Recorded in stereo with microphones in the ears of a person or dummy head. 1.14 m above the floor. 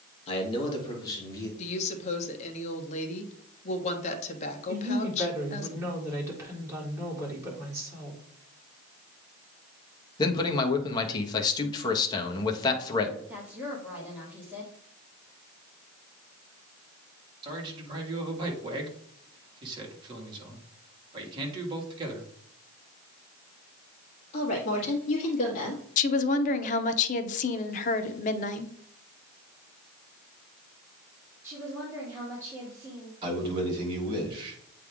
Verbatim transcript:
I had no other purpose in view. Do you suppose that any old lady will want that tobacco You knew me pouch better and as would know that I depend on nobody but myself. Then putting my whip in my teeth, I stooped for a stone, and with that threat... That's your bribe enough, he said. Sorry to deprive you of a pipe, Wag, he said, filling his own. But you can't do both together. All right, Morton, you can go now. She was wondering how much he had seen and heard at midnight. She was wondering how much he had seen... I will do anything you wish.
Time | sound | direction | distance
0.3 | a man speaking | 35° left (ahead or behind) | 1.6 m
1.6 | a woman speaking | 40° left (ahead or behind) | 1.3 m
4.7 | a woman speaking | 20° right (ahead or behind) | 4 m
10.2 | a man speaking | 25° left (ahead or behind) | 1.1 m
13.3 | a woman speaking | 10° right (ahead or behind) | 1.9 m
17.4 | a man speaking | 30° right (ahead or behind) | 2 m
24.3 | a woman speaking | 35° left (ahead or behind) | 1.7 m
26.0 | a woman speaking | 40° left (ahead or behind) | 0.7 m
31.4 | a woman speaking | 15° right (ahead or behind) | 2.5 m
33.2 | a man speaking | 30° right (ahead or behind) | 4 m